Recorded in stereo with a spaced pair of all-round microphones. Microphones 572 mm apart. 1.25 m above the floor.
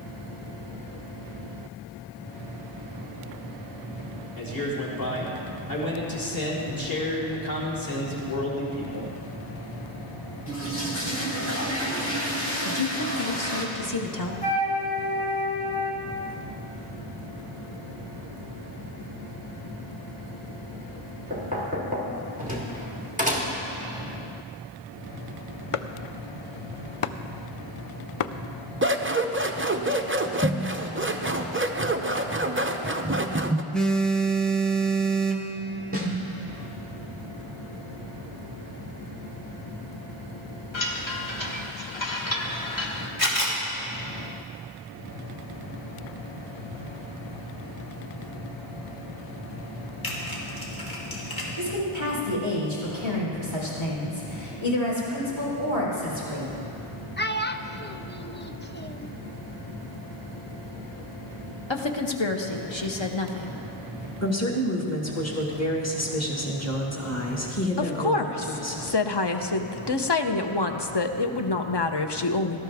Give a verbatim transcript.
As years went by, I went into sin and shared in the common sins of worldly people. Did you think you started to see the top? Age for caring for such things, either as principal or accessory. I actually need to. Of the conspiracy, she said nothing. From certain movements which looked very suspicious in John's eyes, he had been... Of course, said Hyacinth, deciding at once that it would not matter if she only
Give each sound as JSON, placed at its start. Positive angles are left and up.
{"t": 4.4, "sound": "a man speaking", "side_deg": 35, "distance_m": 4.0}
{"t": 10.5, "sound": "a toilet flushing", "side_deg": 30, "distance_m": 3.0}
{"t": 12.7, "sound": "a woman speaking", "side_deg": 35, "distance_m": 1.4}
{"t": 14.4, "sound": "a flute", "side_deg": 65, "distance_m": 3.0}
{"t": 21.3, "sound": "knocking", "side_deg": -15, "distance_m": 2.5}
{"t": 25.7, "sound": "chopping", "side_deg": 65, "distance_m": 0.5}
{"t": 28.8, "sound": "scissors", "side_deg": -20, "distance_m": 0.7}
{"t": 33.7, "sound": "a phone buzzing", "side_deg": 0, "distance_m": 0.8}
{"t": 35.9, "sound": "a snare drum", "side_deg": -15, "distance_m": 1.9}
{"t": 40.7, "sound": "a chime", "side_deg": 50, "distance_m": 1.5}
{"t": 43.2, "sound": "a camera shutter", "side_deg": 65, "distance_m": 2.5}
{"t": 50.0, "sound": "typing on a keyboard", "side_deg": 55, "distance_m": 3.0}
{"t": 51.6, "sound": "a woman speaking", "side_deg": 50, "distance_m": 4.0}
{"t": 57.2, "sound": "a child speaking", "side_deg": 20, "distance_m": 0.7}
{"t": 61.7, "sound": "a woman speaking", "side_deg": 50, "distance_m": 1.2}
{"t": 64.2, "sound": "a woman speaking", "side_deg": 25, "distance_m": 1.9}
{"t": 67.8, "sound": "a woman speaking", "side_deg": 45, "distance_m": 0.8}